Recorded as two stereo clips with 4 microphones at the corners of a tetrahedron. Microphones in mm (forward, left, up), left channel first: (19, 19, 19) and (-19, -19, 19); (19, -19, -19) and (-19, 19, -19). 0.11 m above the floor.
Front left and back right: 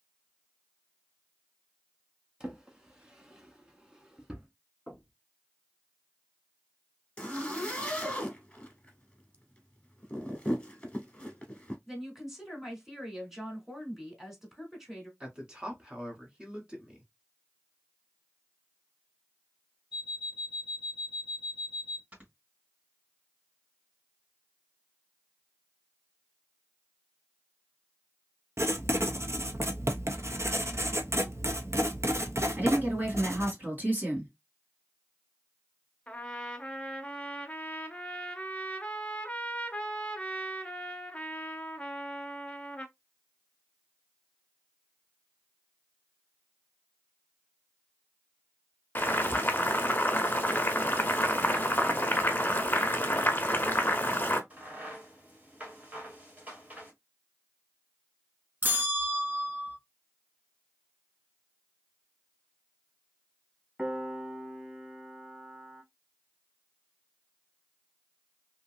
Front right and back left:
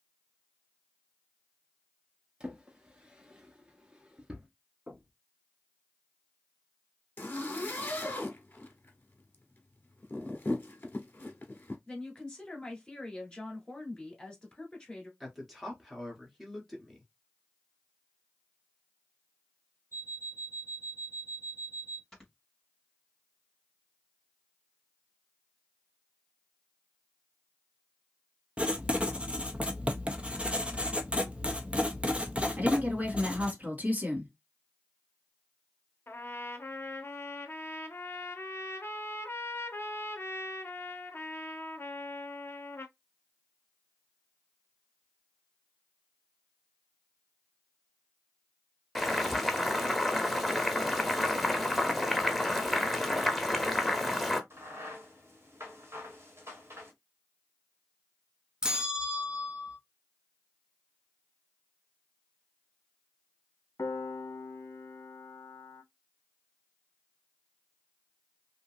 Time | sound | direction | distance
2.4 | a drawer | 175° left | 0.8 m
4.9 | knocking | 100° left | 1.4 m
7.2 | a zipper | 15° right | 0.9 m
11.9 | a woman speaking | 65° right | 1.1 m
15.2 | a man speaking | 135° right | 1.2 m
19.9 | an alarm clock | 155° left | 1.6 m
22.1 | snoring | 115° right | 2.0 m
28.6 | writing | 160° right | 0.6 m
32.6 | a woman speaking | 175° right | 2.5 m
36.1 | a trumpet | 15° right | 0.5 m
49.0 | boiling | 45° left | 0.7 m
54.5 | a crack | 170° left | 1.6 m
58.6 | a bell | 160° right | 0.7 m
63.8 | a piano | 55° right | 0.5 m